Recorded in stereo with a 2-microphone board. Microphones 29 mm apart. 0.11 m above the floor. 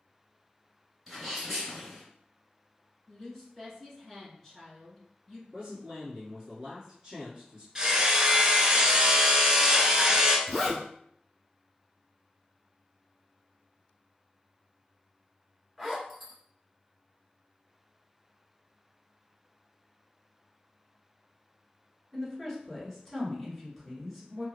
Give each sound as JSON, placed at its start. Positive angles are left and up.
{"t": 1.1, "sound": "a sneeze", "side_deg": 5, "distance_m": 1.9}
{"t": 3.1, "sound": "a woman speaking", "side_deg": 5, "distance_m": 1.4}
{"t": 5.5, "sound": "a man speaking", "side_deg": -25, "distance_m": 1.3}
{"t": 7.8, "sound": "hammering", "side_deg": -25, "distance_m": 0.7}
{"t": 10.5, "sound": "a zipper", "side_deg": -5, "distance_m": 1.5}
{"t": 15.8, "sound": "a zipper", "side_deg": -5, "distance_m": 1.7}
{"t": 22.1, "sound": "a woman speaking", "side_deg": -5, "distance_m": 1.5}